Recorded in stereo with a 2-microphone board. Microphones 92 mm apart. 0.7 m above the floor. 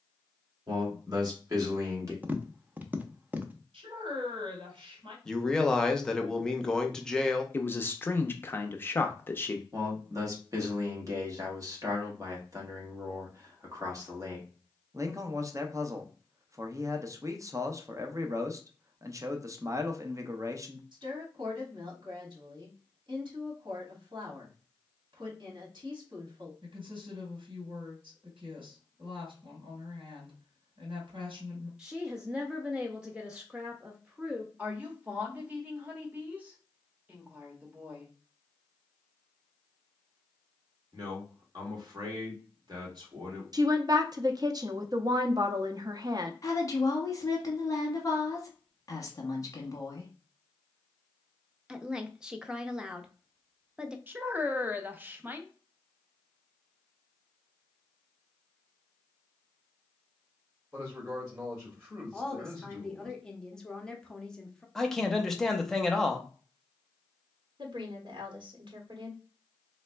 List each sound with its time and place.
0.7 s a man speaking: 50° right (ahead or behind), 2.0 m; by 2.1 s 35° right (ahead or behind), 1.4 m
2.2 s tapping: 20° right (ahead or behind), 0.5 m
3.7 s a woman speaking: 65° right (ahead or behind), 2.5 m
5.2 s a man speaking: 10° left (ahead or behind), 0.6 m
7.5 s a man speaking: 25° left (ahead or behind), 0.5 m
9.7 s a man speaking: 35° right (ahead or behind), 1.3 m
14.9 s a man speaking: 35° right (ahead or behind), 0.7 m
20.9 s a woman speaking: 55° right (ahead or behind), 1.7 m
26.6 s a woman speaking: 65° right (ahead or behind), 2.5 m
31.8 s a woman speaking: 10° right (ahead or behind), 0.6 m
34.6 s a woman speaking: 15° right (ahead or behind), 1.4 m
40.9 s a man speaking: 45° right (ahead or behind), 1.9 m
43.5 s a woman speaking: 45° right (ahead or behind), 0.6 m
46.4 s a woman speaking: 35° left (ahead or behind), 0.9 m
51.7 s a woman speaking: 10° right (ahead or behind), 0.5 m
54.1 s a woman speaking: 20° right (ahead or behind), 0.6 m
60.7 s a man speaking: 30° right (ahead or behind), 2.0 m
62.1 s a woman speaking: 10° left (ahead or behind), 0.9 m
64.8 s a man speaking: 5° left (ahead or behind), 0.7 m
67.6 s a woman speaking: 60° right (ahead or behind), 1.5 m